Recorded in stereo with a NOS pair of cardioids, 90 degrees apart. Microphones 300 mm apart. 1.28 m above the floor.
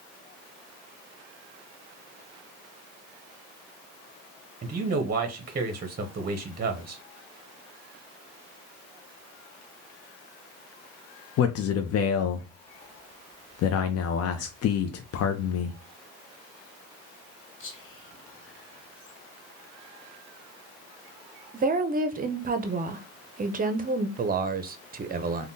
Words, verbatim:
And do you know why she carries herself the way she does? What does it avail that I now ask thee to pardon me? There lived in Padua a gentle Bellars to Evelyn.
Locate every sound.
4.6 s a man speaking: 30° right, 0.6 m
11.4 s a man speaking: 55° left, 0.6 m
17.6 s whispering: 45° left, 2 m
21.5 s a woman speaking: 30° right, 0.6 m
24.2 s a man speaking: 30° right, 0.6 m